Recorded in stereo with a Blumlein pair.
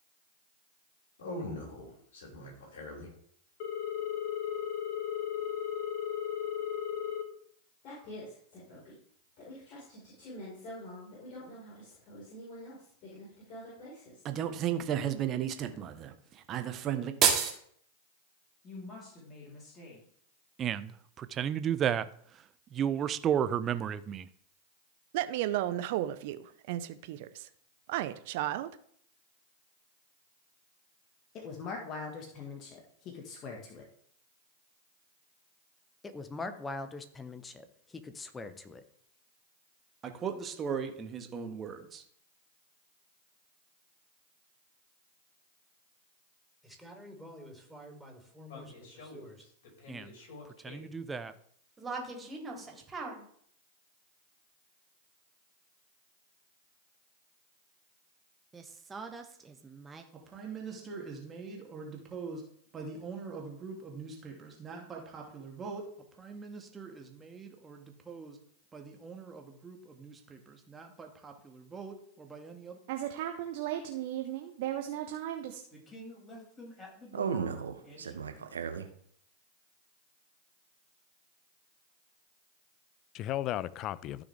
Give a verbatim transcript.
"Oh, no," said Michael airily. "Fact is," said Rhodey, "that we've trusted to two men so long that we don't know how to suppose anyone else big enough to fill their places." "I don't think there has been any stepmother, either friendly..." "You must have made a mistake." "And, pretending to do that, you will restore her memory of me." "Let me alone, the whole of you," answered Peters. "I ain't a child." It was Mark Wilder's penmanship. He could swear to it. It was Mark Wilder's penmanship. He could swear to it. I quote the story in his own words. A scattering volley was fired by the foremost of the pursuers. And, pretending to do that, the law gives you no such power. This sawdust is my... A prime minister is made or deposed by the owner of a group of newspapers, not by popular vote. A prime minister is made or deposed by the owner of a group of newspapers, not by popular vote or by any other... As it happened late in the evening, there was no time to... The king left them at the door. "Oh, no," said Michael airily. She held out a copy of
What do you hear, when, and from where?
1.2 s a man speaking: 60° left, 5.5 m
3.6 s a ringtone: 45° left, 1.6 m
7.8 s a woman speaking: 40° left, 5 m
14.2 s a man speaking: 30° right, 1.4 m
17.2 s breaking glass: 35° right, 2 m
18.6 s a woman speaking: 25° left, 4 m
20.6 s a man speaking: 25° right, 0.7 m
25.1 s a woman speaking: 50° right, 0.8 m
31.4 s a woman speaking: 35° left, 1.8 m
36.0 s a woman speaking: 15° left, 1.3 m
40.0 s a man speaking: 25° right, 1.7 m
46.6 s a man speaking: straight ahead, 4.5 m
48.5 s a man speaking: 55° left, 6 m
49.9 s a man speaking: 10° right, 0.8 m
51.8 s a woman speaking: 15° right, 3.5 m
58.5 s a woman speaking: 15° right, 1.2 m
60.1 s a man speaking: 20° right, 2.5 m
66.0 s a man speaking: 15° right, 1.9 m
72.9 s a woman speaking: 50° right, 1.0 m
75.7 s a man speaking: 20° left, 7 m
77.1 s a man speaking: 70° right, 1.3 m
83.2 s a man speaking: 35° left, 0.5 m